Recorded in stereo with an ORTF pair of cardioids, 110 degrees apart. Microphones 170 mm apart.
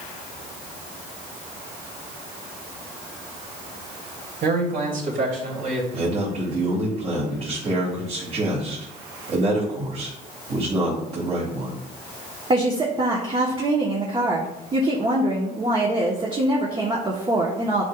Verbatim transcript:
Harry glanced affectionately at I adopted the only plan that despair could suggest, and that, of course, was not the right one. As you sit back, half dreaming in the car, you keep wondering why it is that you never came up before in all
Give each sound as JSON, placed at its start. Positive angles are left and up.
{"t": 4.4, "sound": "a man speaking", "azimuth_deg": -60, "distance_m": 2.5}
{"t": 5.9, "sound": "a man speaking", "azimuth_deg": -40, "distance_m": 2.5}
{"t": 12.5, "sound": "a woman speaking", "azimuth_deg": -30, "distance_m": 1.3}